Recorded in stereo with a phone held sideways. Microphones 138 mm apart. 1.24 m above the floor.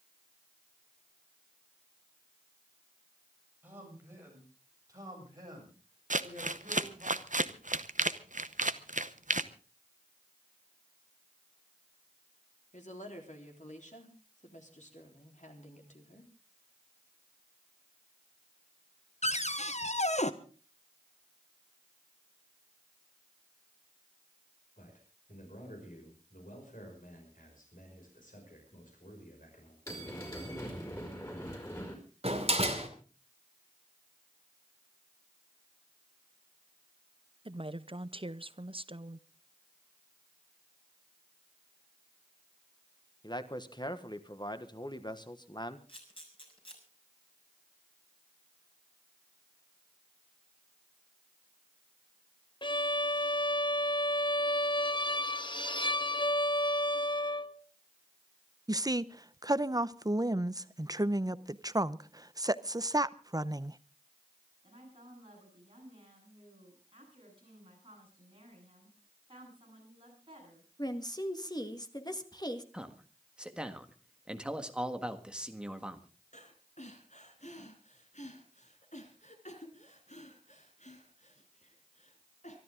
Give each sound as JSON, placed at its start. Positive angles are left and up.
{"t": 3.6, "sound": "a man speaking", "side_deg": -15, "distance_m": 7.5}
{"t": 6.1, "sound": "crumpling", "side_deg": -65, "distance_m": 0.8}
{"t": 12.7, "sound": "a woman speaking", "side_deg": 60, "distance_m": 3.5}
{"t": 19.2, "sound": "a cupboard door", "side_deg": 55, "distance_m": 0.9}
{"t": 24.8, "sound": "a man speaking", "side_deg": 75, "distance_m": 5.5}
{"t": 29.9, "sound": "a bell", "side_deg": 25, "distance_m": 5.0}
{"t": 32.2, "sound": "a door slam", "side_deg": -45, "distance_m": 2.5}
{"t": 37.5, "sound": "a woman speaking", "side_deg": -40, "distance_m": 0.7}
{"t": 43.2, "sound": "a man speaking", "side_deg": 30, "distance_m": 1.3}
{"t": 45.9, "sound": "a camera shutter", "side_deg": 40, "distance_m": 5.0}
{"t": 52.6, "sound": "a violin", "side_deg": 35, "distance_m": 0.7}
{"t": 58.7, "sound": "a woman speaking", "side_deg": -25, "distance_m": 0.6}
{"t": 64.6, "sound": "a woman speaking", "side_deg": -40, "distance_m": 9.5}
{"t": 70.8, "sound": "a woman speaking", "side_deg": 30, "distance_m": 1.6}
{"t": 72.7, "sound": "a man speaking", "side_deg": -5, "distance_m": 1.6}
{"t": 76.3, "sound": "breathing", "side_deg": 60, "distance_m": 2.5}